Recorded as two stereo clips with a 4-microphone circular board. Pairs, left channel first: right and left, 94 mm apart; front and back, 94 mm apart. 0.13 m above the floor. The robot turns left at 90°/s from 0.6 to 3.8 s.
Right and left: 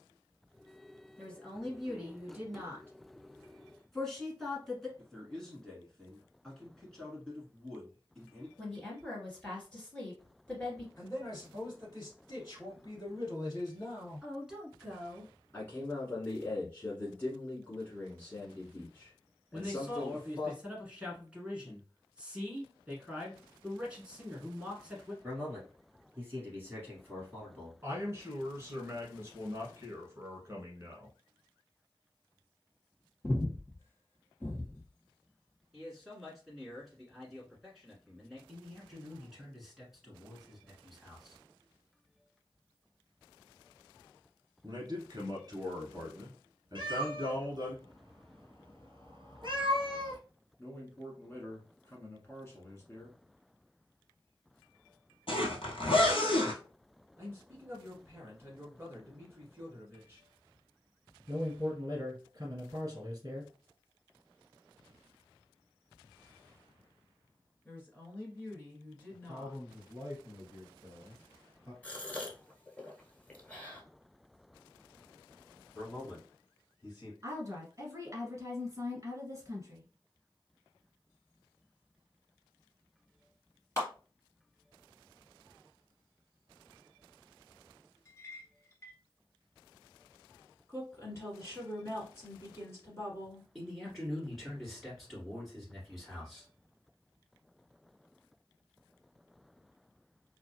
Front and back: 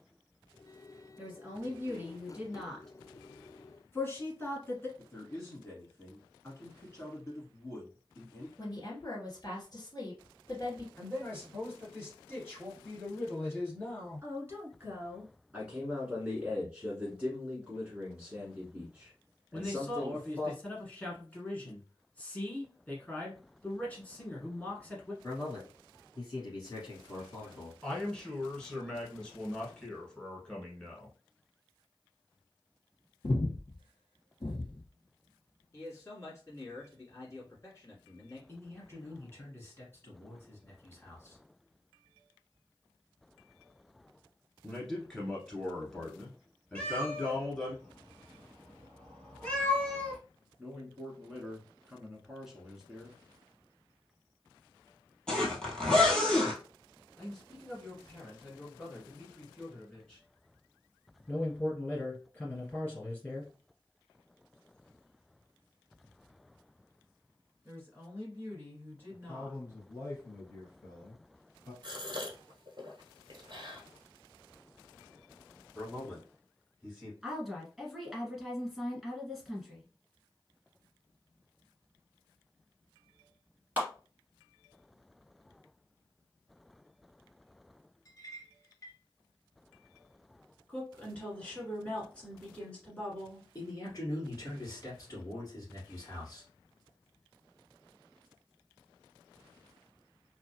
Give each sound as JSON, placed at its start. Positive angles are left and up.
{"t": 1.2, "sound": "a woman speaking", "azimuth_deg": -130, "distance_m": 1.3}
{"t": 5.0, "sound": "a man speaking", "azimuth_deg": -10, "distance_m": 1.4}
{"t": 8.6, "sound": "a woman speaking", "azimuth_deg": -10, "distance_m": 1.9}
{"t": 11.0, "sound": "a man speaking", "azimuth_deg": -65, "distance_m": 1.7}
{"t": 14.2, "sound": "a woman speaking", "azimuth_deg": 165, "distance_m": 1.3}
{"t": 15.5, "sound": "a man speaking", "azimuth_deg": -125, "distance_m": 1.2}
{"t": 19.5, "sound": "a man speaking", "azimuth_deg": 40, "distance_m": 1.1}
{"t": 25.2, "sound": "a man speaking", "azimuth_deg": 25, "distance_m": 1.7}
{"t": 27.8, "sound": "a man speaking", "azimuth_deg": 75, "distance_m": 1.3}
{"t": 33.2, "sound": "breathing", "azimuth_deg": -25, "distance_m": 0.8}
{"t": 35.7, "sound": "a man speaking", "azimuth_deg": 5, "distance_m": 1.6}
{"t": 38.5, "sound": "a man speaking", "azimuth_deg": 10, "distance_m": 1.3}
{"t": 44.6, "sound": "a man speaking", "azimuth_deg": 85, "distance_m": 1.4}
{"t": 46.8, "sound": "a cat meowing", "azimuth_deg": 70, "distance_m": 1.5}
{"t": 50.6, "sound": "a man speaking", "azimuth_deg": -95, "distance_m": 1.1}
{"t": 55.3, "sound": "a zipper", "azimuth_deg": -80, "distance_m": 1.0}
{"t": 57.2, "sound": "a man speaking", "azimuth_deg": 75, "distance_m": 1.7}
{"t": 61.3, "sound": "a man speaking", "azimuth_deg": 65, "distance_m": 1.9}
{"t": 67.7, "sound": "a woman speaking", "azimuth_deg": -140, "distance_m": 1.8}
{"t": 69.1, "sound": "a man speaking", "azimuth_deg": 40, "distance_m": 2.0}
{"t": 71.8, "sound": "a gasp", "azimuth_deg": -160, "distance_m": 1.0}
{"t": 75.8, "sound": "a man speaking", "azimuth_deg": -100, "distance_m": 1.7}
{"t": 77.2, "sound": "a woman speaking", "azimuth_deg": 95, "distance_m": 1.3}
{"t": 83.8, "sound": "a clap", "azimuth_deg": -115, "distance_m": 1.7}
{"t": 88.0, "sound": "a clink", "azimuth_deg": -40, "distance_m": 1.0}
{"t": 90.7, "sound": "a woman speaking", "azimuth_deg": -65, "distance_m": 1.8}
{"t": 93.5, "sound": "a man speaking", "azimuth_deg": 0, "distance_m": 1.6}